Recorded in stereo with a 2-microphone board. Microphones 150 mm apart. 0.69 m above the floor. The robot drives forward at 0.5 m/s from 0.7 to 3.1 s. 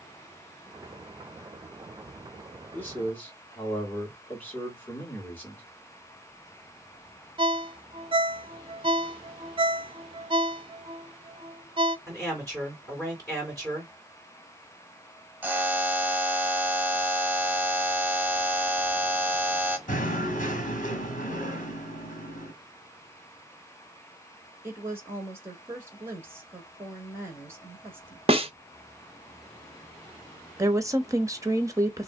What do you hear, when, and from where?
2.7 s a man speaking: 10° left (ahead or behind), 1.7 m
7.4 s a ringtone: 35° right (ahead or behind), 0.5 m
12.1 s a man speaking: 5° left (ahead or behind), 2.5 m
15.4 s a buzzer: 10° right (ahead or behind), 0.7 m
19.9 s knocking: 55° left (ahead or behind), 1.1 m
24.6 s a woman speaking: 15° right (ahead or behind), 1.1 m
28.3 s a snare drum: 40° right (ahead or behind), 0.5 m
30.6 s a woman speaking: 20° right (ahead or behind), 0.6 m